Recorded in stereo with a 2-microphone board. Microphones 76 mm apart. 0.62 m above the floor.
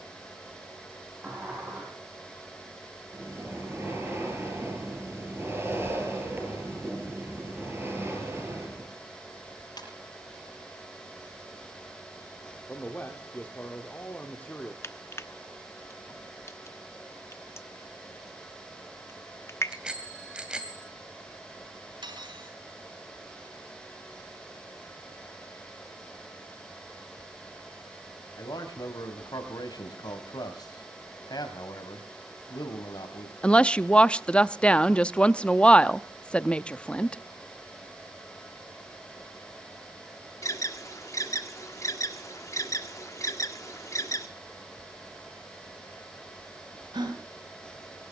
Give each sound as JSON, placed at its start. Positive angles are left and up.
{"t": 1.2, "sound": "a sliding door", "side_deg": -20, "distance_m": 7.0}
{"t": 3.1, "sound": "breathing", "side_deg": -30, "distance_m": 5.5}
{"t": 9.8, "sound": "a ringtone", "side_deg": 65, "distance_m": 6.0}
{"t": 12.7, "sound": "a man speaking", "side_deg": 25, "distance_m": 1.6}
{"t": 14.8, "sound": "crushing", "side_deg": 35, "distance_m": 1.0}
{"t": 19.7, "sound": "a bicycle bell", "side_deg": -10, "distance_m": 2.5}
{"t": 22.0, "sound": "cutlery clinking", "side_deg": -80, "distance_m": 3.0}
{"t": 28.4, "sound": "a man speaking", "side_deg": 60, "distance_m": 3.0}
{"t": 33.4, "sound": "a woman speaking", "side_deg": 15, "distance_m": 0.5}
{"t": 40.4, "sound": "an alarm", "side_deg": 45, "distance_m": 2.0}
{"t": 46.9, "sound": "a gasp", "side_deg": -75, "distance_m": 3.5}